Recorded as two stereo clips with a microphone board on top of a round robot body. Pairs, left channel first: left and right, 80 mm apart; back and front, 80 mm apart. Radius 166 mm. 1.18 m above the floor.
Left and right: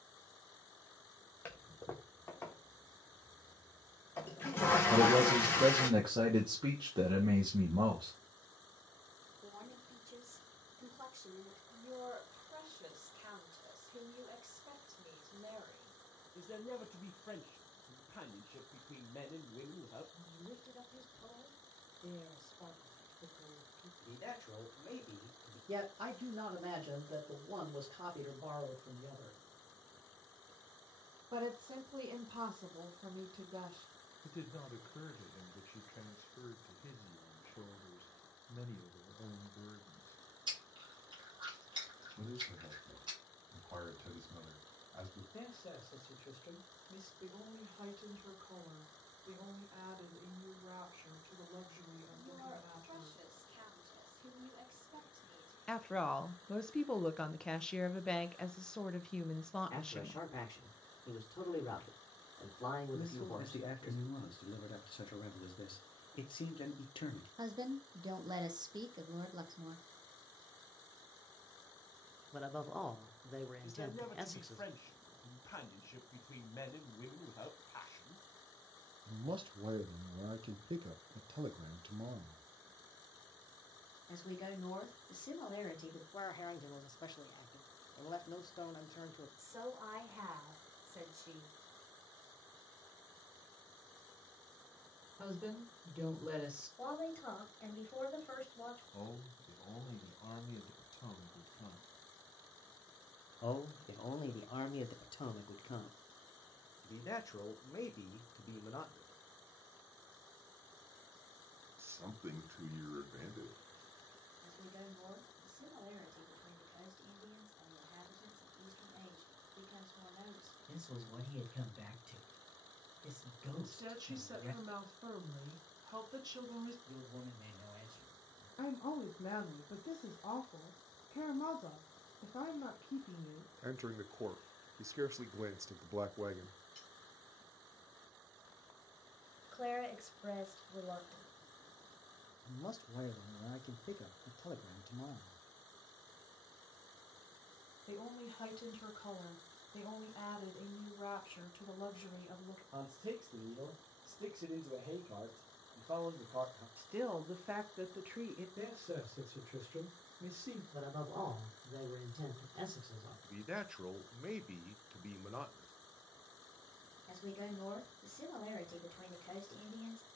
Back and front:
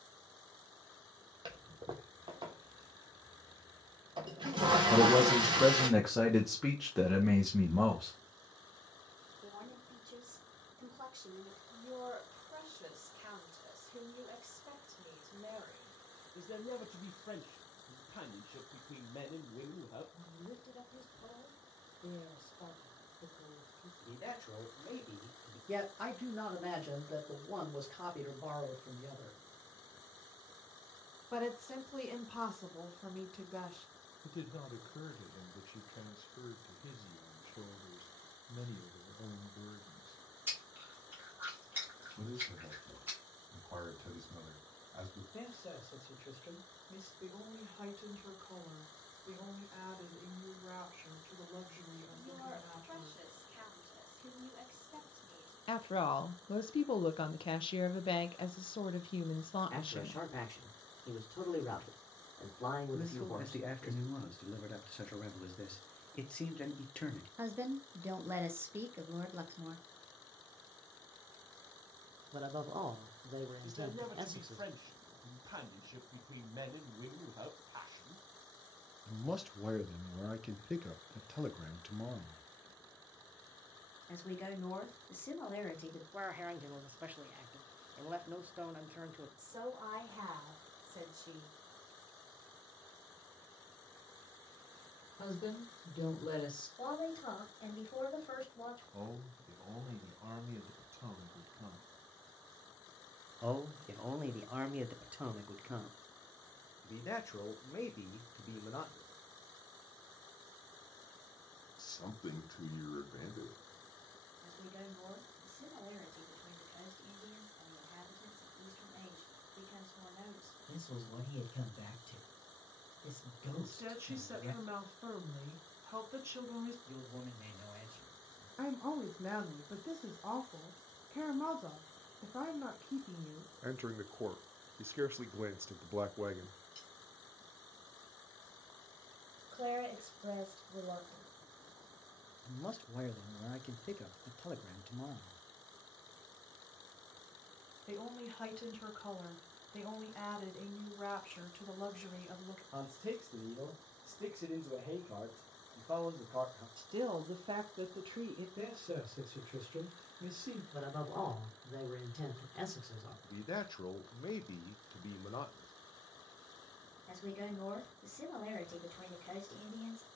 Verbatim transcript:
But it was his present excited speech that amazed me most. Morning, Peaches. Complexion. Your precious countess, whom you expect me to marry. Is there never to be friendship, companionship between men and women who have... When he lifted up his bow, there sparkled the gold tooth. To be natural, maybe. Yet I do not imagine that the one was copied or borrowed from the other. But it's simply impossible for me to gush. It did not occur to him that she transferred to his young shoulders many of her own burdens. What is her height? Inquired Teddy's mother. As with Yes, sir, said Sir Tristram. Miss, the only heightened her colour, the only added a new rapture to the luxury of looking at her. Your precious countess, whom you expect me to... After all, most people look on the cashier of a bank as a sort of human slot machine. After a sharp action, he was totally routed, and flying with a few horses. As the afternoon was delivered up to such a revel as this, it seemed an eternity. Husband, don't let us speak of Lord Luxmore. But above all, they were Is there never to be friendship, companionship between men and women without passion? I must wire them where I can pick up a telegram tomorrow. As we go north, the similarity to Squire Harrington was especially active, and left no stone unturned to it. So I have, said she. Husband, don't let us... While they talked, and before the first watch... Oh, if only the Army of the Potomac would come. Oh, if only the Army of the Potomac would come. To be natural, maybe to be monotonous. Something to your advantage. As we go north, the similarity between the coast Indians and the inhabitants of Eastern Asia becomes more noticeable. This was what he had come back to. This ghost. Instead, she set her mouth firmly. Help the children with... The old woman made no answer. I am always married, but this is awful. Karamazov, if I am not keeping you... Entering the court, he scarcely glanced at the black wagon. Clara expressed reluctance. I must wire them where I can pick up a telegram tomorrow. They only heightened her colour. They only added a new rapture to the luxury of looking... Hans takes the needle, sticks it into a hay cart, and follows the cart out. Still, the fact that the tree... It... Yes, sir, said Sir Tristram. Missy. But above all, they were intent that Essex's art. To be natural, maybe to be monotonous. As we go north, the similarity between the coast Indians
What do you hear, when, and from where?
1.4 s a toilet flushing: 25° left, 0.6 m
4.9 s a man speaking: 90° right, 0.8 m
9.4 s a woman speaking: 35° right, 1.4 m
11.7 s a woman speaking: 50° right, 1.8 m
16.4 s a man speaking: 155° left, 0.6 m
20.1 s a woman speaking: 175° left, 1.5 m
24.0 s a man speaking: 140° left, 2.5 m
25.7 s a man speaking: 90° right, 1.5 m
31.3 s a woman speaking: 95° right, 1.0 m
34.2 s a man speaking: 150° left, 0.7 m
40.5 s chewing: 65° right, 1.7 m
42.2 s a man speaking: 45° right, 2.5 m
45.3 s a man speaking: 120° left, 2.5 m
47.2 s a woman speaking: 60° right, 2.5 m
52.1 s a woman speaking: 75° right, 1.9 m
55.7 s a woman speaking: 170° left, 0.5 m
59.7 s a man speaking: 130° left, 2.5 m
62.9 s a man speaking: 105° left, 0.9 m
67.4 s a woman speaking: 60° right, 0.8 m
72.3 s a man speaking: straight ahead, 0.7 m
73.6 s a man speaking: 40° left, 0.9 m
79.1 s a man speaking: 85° right, 0.5 m
84.1 s a woman speaking: 115° left, 1.3 m
86.1 s a man speaking: 70° left, 0.7 m
89.4 s a woman speaking: 40° right, 1.6 m
95.2 s a woman speaking: 175° right, 1.3 m
96.8 s a woman speaking: 155° left, 2.5 m
98.9 s a man speaking: 60° left, 0.9 m
103.4 s a man speaking: 75° left, 0.6 m
106.8 s a man speaking: 130° left, 0.9 m
111.8 s a man speaking: 150° right, 1.0 m
114.4 s a woman speaking: 55° right, 2 m
120.7 s a man speaking: 170° right, 1.3 m
123.5 s a woman speaking: 55° right, 1.5 m
126.8 s a man speaking: 70° right, 2.5 m
128.6 s a woman speaking: 90° left, 0.6 m
133.6 s a man speaking: 50° right, 0.6 m
136.8 s cutlery clinking: 170° left, 1.1 m
139.5 s a woman speaking: 5° right, 0.9 m
142.4 s a man speaking: 110° left, 0.7 m
147.9 s a woman speaking: 100° left, 1.5 m
152.7 s a man speaking: 60° right, 1.0 m
156.8 s a woman speaking: 20° right, 0.6 m
158.6 s a man speaking: 35° right, 2.5 m
160.7 s a man speaking: 90° right, 1.6 m
163.2 s a man speaking: 170° right, 0.8 m
167.1 s a woman speaking: 125° left, 2 m